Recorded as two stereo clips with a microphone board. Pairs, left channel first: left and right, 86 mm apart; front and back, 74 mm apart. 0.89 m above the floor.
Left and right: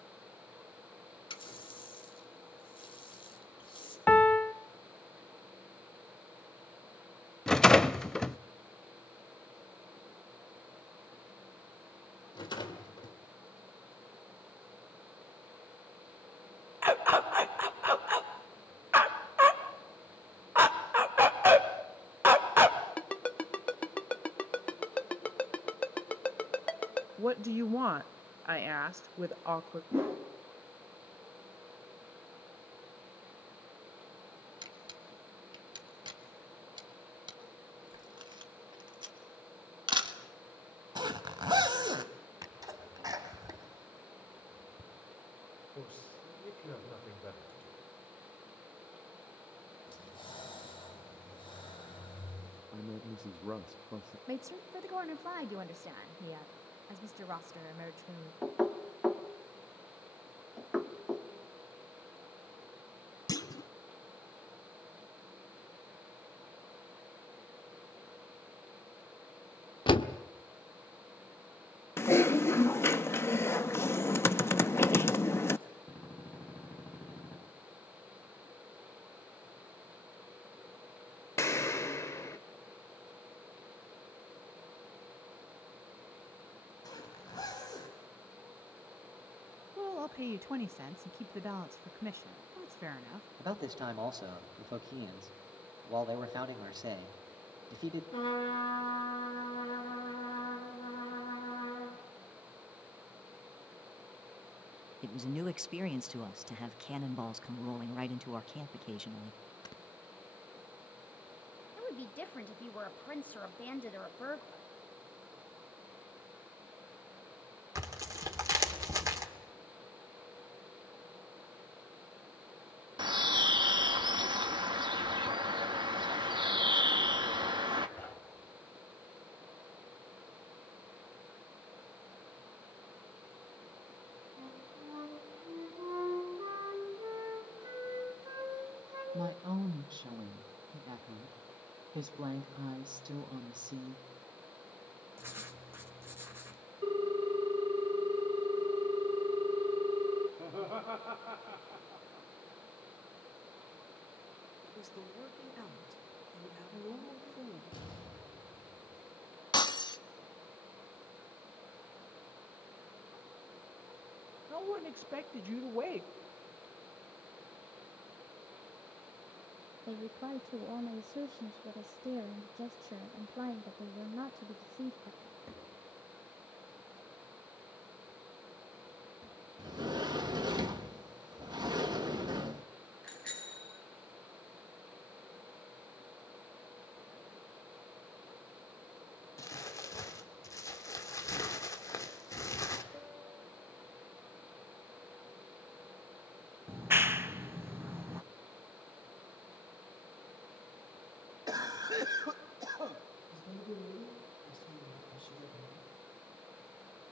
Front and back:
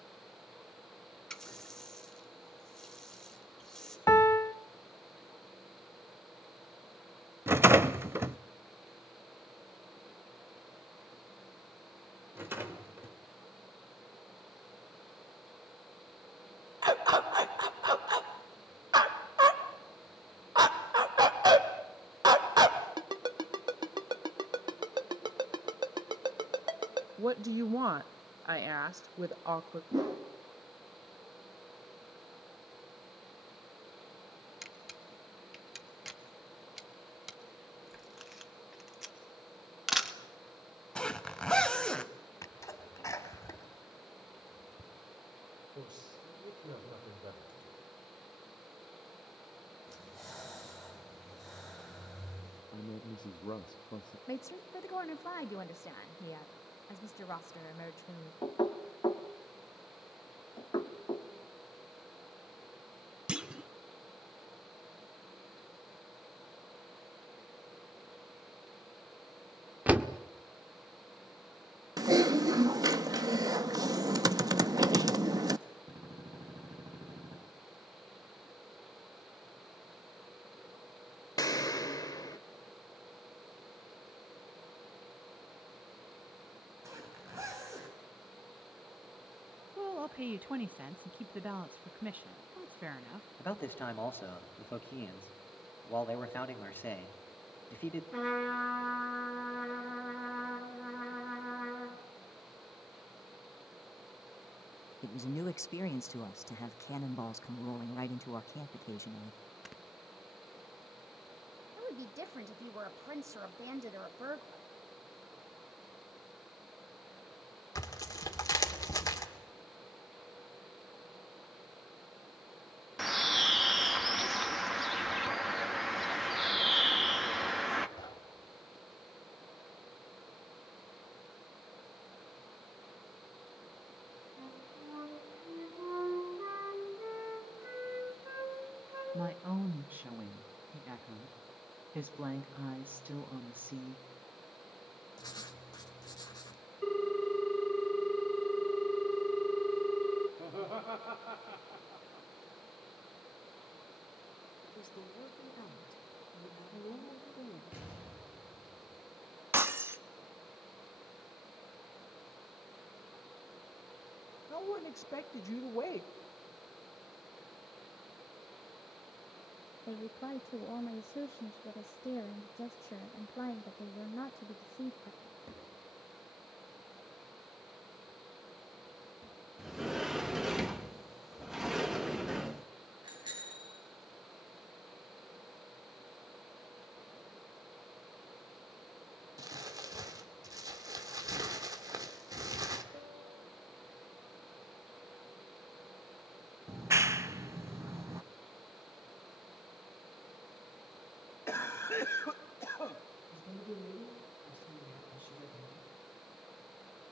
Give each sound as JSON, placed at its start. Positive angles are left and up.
{"t": 1.3, "sound": "a running tap", "azimuth_deg": 85, "distance_m": 2.0}
{"t": 4.1, "sound": "a piano", "azimuth_deg": 25, "distance_m": 1.1}
{"t": 7.5, "sound": "a rattle", "azimuth_deg": 165, "distance_m": 0.7}
{"t": 12.3, "sound": "a rattle", "azimuth_deg": 120, "distance_m": 2.0}
{"t": 16.8, "sound": "a dog barking", "azimuth_deg": -150, "distance_m": 1.6}
{"t": 23.0, "sound": "a ringtone", "azimuth_deg": 165, "distance_m": 1.2}
{"t": 27.2, "sound": "a woman speaking", "azimuth_deg": -140, "distance_m": 0.7}
{"t": 29.9, "sound": "a whoosh", "azimuth_deg": -150, "distance_m": 2.5}
{"t": 34.6, "sound": "a camera shutter", "azimuth_deg": -95, "distance_m": 1.9}
{"t": 41.0, "sound": "a zipper", "azimuth_deg": -75, "distance_m": 1.1}
{"t": 42.4, "sound": "a sneeze", "azimuth_deg": -45, "distance_m": 3.0}
{"t": 45.8, "sound": "a man speaking", "azimuth_deg": 165, "distance_m": 4.0}
{"t": 49.9, "sound": "breathing", "azimuth_deg": 85, "distance_m": 4.5}
{"t": 52.7, "sound": "a man speaking", "azimuth_deg": -10, "distance_m": 0.8}
{"t": 54.3, "sound": "a woman speaking", "azimuth_deg": -45, "distance_m": 1.3}
{"t": 58.4, "sound": "knocking", "azimuth_deg": -5, "distance_m": 1.6}
{"t": 63.3, "sound": "a clunk", "azimuth_deg": 105, "distance_m": 0.6}
{"t": 69.9, "sound": "a door slam", "azimuth_deg": 110, "distance_m": 1.2}
{"t": 72.0, "sound": "typing on a keyboard", "azimuth_deg": 150, "distance_m": 0.8}
{"t": 75.9, "sound": "a gunshot", "azimuth_deg": 160, "distance_m": 7.5}
{"t": 81.4, "sound": "an explosion", "azimuth_deg": 35, "distance_m": 1.5}
{"t": 86.8, "sound": "a zipper", "azimuth_deg": 130, "distance_m": 5.5}
{"t": 89.8, "sound": "a woman speaking", "azimuth_deg": -125, "distance_m": 0.8}
{"t": 93.4, "sound": "a man speaking", "azimuth_deg": -60, "distance_m": 2.5}
{"t": 98.1, "sound": "a trumpet", "azimuth_deg": 100, "distance_m": 5.5}
{"t": 105.0, "sound": "a man speaking", "azimuth_deg": -15, "distance_m": 0.6}
{"t": 109.7, "sound": "snoring", "azimuth_deg": 95, "distance_m": 1.0}
{"t": 111.8, "sound": "a woman speaking", "azimuth_deg": 155, "distance_m": 1.2}
{"t": 117.8, "sound": "tearing paper", "azimuth_deg": -35, "distance_m": 2.5}
{"t": 123.0, "sound": "a bird", "azimuth_deg": -90, "distance_m": 1.6}
{"t": 128.0, "sound": "knocking", "azimuth_deg": 20, "distance_m": 3.0}
{"t": 134.4, "sound": "a flute", "azimuth_deg": -130, "distance_m": 4.0}
{"t": 139.1, "sound": "a woman speaking", "azimuth_deg": -115, "distance_m": 1.2}
{"t": 145.2, "sound": "writing", "azimuth_deg": -25, "distance_m": 1.8}
{"t": 146.8, "sound": "a ringtone", "azimuth_deg": -75, "distance_m": 1.0}
{"t": 150.4, "sound": "laughter", "azimuth_deg": -140, "distance_m": 3.0}
{"t": 154.6, "sound": "a woman speaking", "azimuth_deg": 0, "distance_m": 3.0}
{"t": 157.7, "sound": "an explosion", "azimuth_deg": 110, "distance_m": 7.0}
{"t": 159.5, "sound": "breaking glass", "azimuth_deg": 125, "distance_m": 0.8}
{"t": 164.5, "sound": "a man speaking", "azimuth_deg": -30, "distance_m": 1.2}
{"t": 169.9, "sound": "a woman speaking", "azimuth_deg": -50, "distance_m": 0.9}
{"t": 175.2, "sound": "a drawer", "azimuth_deg": -150, "distance_m": 9.0}
{"t": 179.6, "sound": "a sliding door", "azimuth_deg": -95, "distance_m": 1.2}
{"t": 183.0, "sound": "a bicycle bell", "azimuth_deg": 170, "distance_m": 9.5}
{"t": 189.4, "sound": "crumpling", "azimuth_deg": 145, "distance_m": 2.0}
{"t": 192.9, "sound": "a piano", "azimuth_deg": -170, "distance_m": 3.0}
{"t": 196.7, "sound": "a clap", "azimuth_deg": -140, "distance_m": 0.6}
{"t": 201.5, "sound": "a cough", "azimuth_deg": -55, "distance_m": 1.4}
{"t": 203.3, "sound": "a woman speaking", "azimuth_deg": 110, "distance_m": 8.5}